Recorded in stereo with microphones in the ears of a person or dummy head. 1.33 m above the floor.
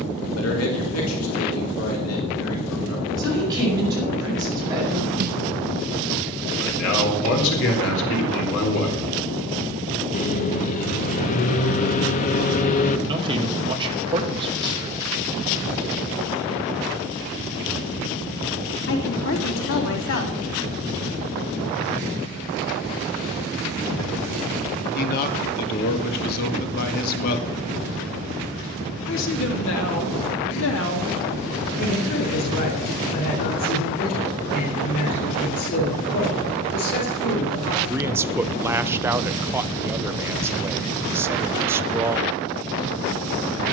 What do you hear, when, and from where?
0.4 s a man speaking: 85° left, 2.5 m
3.2 s a woman speaking: 15° right (ahead or behind), 8.5 m
5.2 s a snare drum: 55° right (ahead or behind), 1.0 m
6.6 s a man speaking: 70° left (ahead or behind), 4 m
10.1 s a microwave: 40° left (ahead or behind), 1.3 m
13.1 s a man speaking: 30° right (ahead or behind), 2.5 m
18.9 s a woman speaking: 70° left (ahead or behind), 3 m
24.9 s a man speaking: 50° left (ahead or behind), 2 m
29.1 s a woman speaking: 75° left (ahead or behind), 3 m
31.8 s a man speaking: 55° left (ahead or behind), 4.5 m
37.9 s a man speaking: 10° right (ahead or behind), 0.5 m